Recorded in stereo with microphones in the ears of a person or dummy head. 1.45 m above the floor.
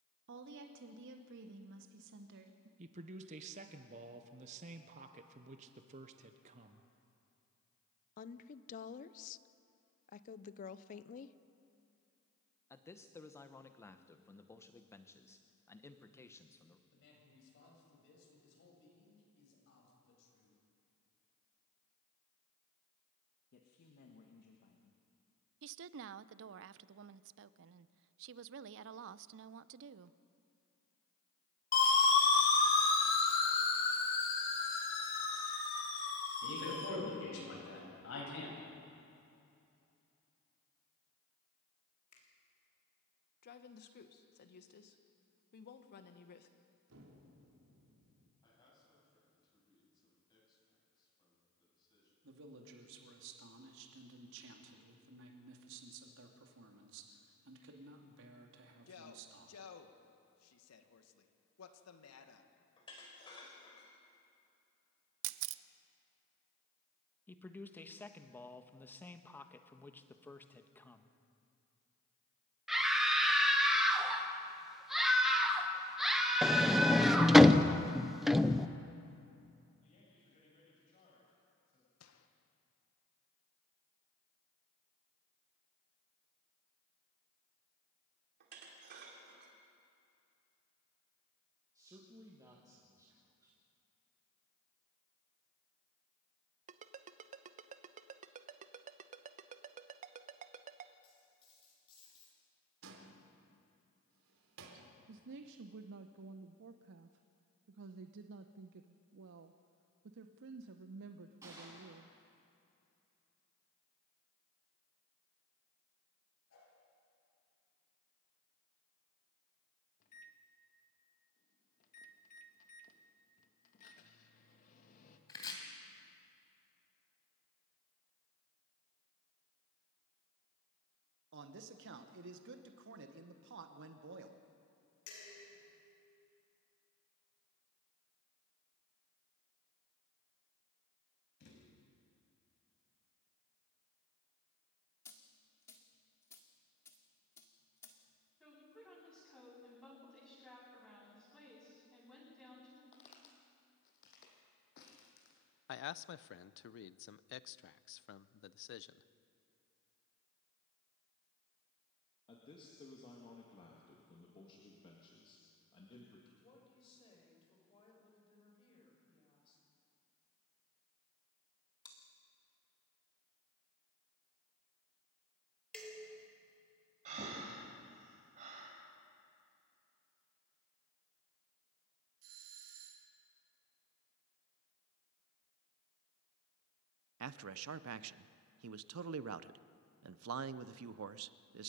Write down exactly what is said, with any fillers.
All the activity of breathing must be centered. He produced a second ball from the same pocket from which the first had come. Hundred dollars? Echoed the girl faintly. At this there was ironic laughter from the Bolshevik benches and imprecations from the... The man who responds to this with his whole being is of the truth. Yet few men were injured by him. He stood now at the door after the woman had spoken, and she was really at a loss to know what to do. You can afford litigation like that. I can't. Drive in the screws, said Eustace. We won't run any risk. I asked my friends for readings of extracts from the decision. The villagers were astonished and enchanted with the magnificence of their performance, and could not bear to have Joe, them stop. Joe, she said hoarsely, what's the matter? He produced a second ball from the same pocket from which the first had come. Certainly not, said Mister Rose. His nation would not go on the warpath because they did not think it well, but their friends have remembered where they were. On this account, it is good to corn it in the pot when boiled. So he put on his coat and buckled a strap around his waist and went down to the... I asked my friend to read some extracts from the decision. At this, there was ironic laughter from the Bolshevik benches, and imprecations. What do you say to a quiet little dinner here? He asked. After a sharp action, he was totally routed, and flying with a few horse, this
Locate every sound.
0.3 s a woman speaking: 65° right (ahead or behind), 1.2 m
2.8 s a man speaking: 40° right (ahead or behind), 1.0 m
8.2 s a woman speaking: 40° left (ahead or behind), 0.7 m
12.7 s a man speaking: 15° left (ahead or behind), 1.0 m
16.9 s a man speaking: 60° left (ahead or behind), 7.5 m
23.5 s a man speaking: 50° left (ahead or behind), 1.5 m
25.6 s a woman speaking: 65° right (ahead or behind), 0.5 m
31.7 s a siren: 45° left (ahead or behind), 6 m; by 36.9 s 85° left, 5.5 m
36.4 s a man speaking: 80° left, 9.5 m
42.1 s a finger snap: 45° left (ahead or behind), 3 m
43.4 s a woman speaking: 55° left (ahead or behind), 1.3 m
46.9 s an explosion: 80° right, 3 m
48.4 s a man speaking: 25° left (ahead or behind), 8.5 m
52.2 s a man speaking: 75° right (ahead or behind), 2.5 m
58.9 s a man speaking: 80° left, 1.8 m
62.8 s dishes clattering: 30° left (ahead or behind), 4.5 m
65.2 s a camera shutter: 70° right (ahead or behind), 0.7 m
67.3 s a man speaking: 10° left (ahead or behind), 1.2 m
72.7 s a scream: 5° right (ahead or behind), 1.4 m
76.4 s a sliding door: centre (ahead or behind), 0.7 m
79.8 s a man speaking: 45° left (ahead or behind), 8 m
82.0 s a gunshot: 80° left, 1.5 m
88.4 s dishes clattering: 60° right (ahead or behind), 2.5 m
91.8 s a man speaking: 20° right (ahead or behind), 1.8 m
96.7 s a ringtone: 40° right (ahead or behind), 0.7 m
101.0 s a dropped coin: 30° left (ahead or behind), 9.5 m
102.8 s a door slam: 75° right (ahead or behind), 3 m
105.1 s a woman speaking: 70° right (ahead or behind), 0.8 m
111.4 s a gunshot: 20° right (ahead or behind), 7.5 m
116.5 s a whoosh: 75° left (ahead or behind), 9.5 m
120.0 s a microwave: 40° left (ahead or behind), 1.5 m
125.3 s chopping: 20° left (ahead or behind), 3 m
131.3 s a man speaking: 70° right (ahead or behind), 1.1 m
135.1 s dishes clattering: 70° left (ahead or behind), 8 m
141.4 s a thud: 55° left (ahead or behind), 5 m
145.1 s a dropped coin: 15° left (ahead or behind), 1.6 m
148.4 s a woman speaking: 5° left (ahead or behind), 9.5 m
152.9 s footsteps: 30° left (ahead or behind), 3 m; by 155.5 s 60° left (ahead or behind), 4 m
155.7 s a man speaking: 65° left (ahead or behind), 0.5 m
162.3 s a man speaking: 25° left (ahead or behind), 2 m
166.4 s a woman speaking: 30° left (ahead or behind), 5.5 m
171.8 s chewing: 20° left (ahead or behind), 2 m
175.7 s dishes clattering: 5° left (ahead or behind), 3 m
177.1 s breathing: 45° right (ahead or behind), 4.5 m
182.2 s a doorbell: 75° right (ahead or behind), 2.5 m
187.2 s a man speaking: 85° right, 0.6 m